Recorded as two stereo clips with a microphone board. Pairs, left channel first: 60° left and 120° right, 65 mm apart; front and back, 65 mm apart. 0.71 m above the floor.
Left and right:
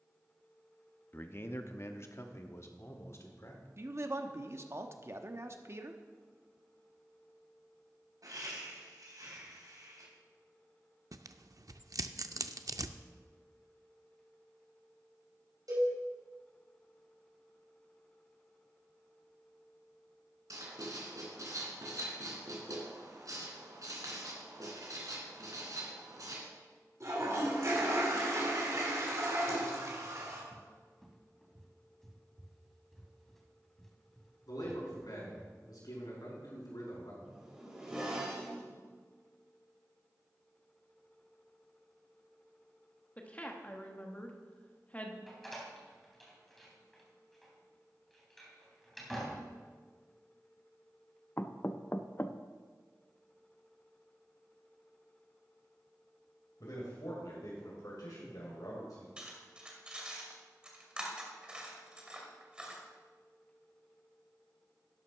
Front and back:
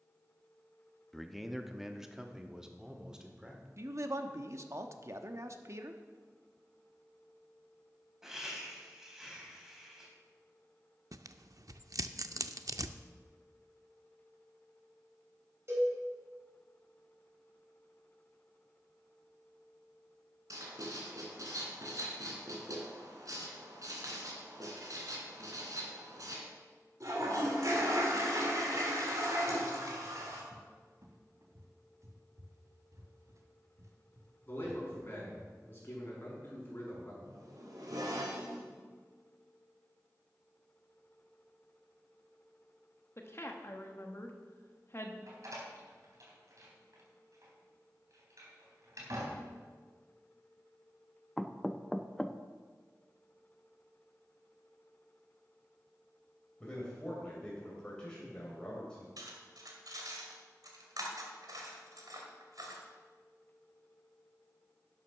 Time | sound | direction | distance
1.1 | a man speaking | 85° left | 0.6 m
3.8 | a man speaking | 155° right | 0.9 m
8.2 | laughter | 95° right | 3.5 m
11.1 | tearing paper | 150° right | 0.5 m
15.7 | a cowbell | 135° right | 4 m
20.5 | writing | 150° right | 3 m
27.0 | a toilet flushing | 155° right | 2.5 m
30.5 | a cupboard door | 145° left | 1.8 m
34.5 | a man speaking | 55° left | 5.5 m
37.2 | a zipper | 160° left | 3 m
43.2 | a woman speaking | 5° left | 1.2 m
45.3 | a door slam | 145° left | 3 m
51.4 | knocking | 80° left | 0.5 m
56.6 | a man speaking | 75° left | 2.5 m
59.2 | cutlery clinking | 165° left | 2 m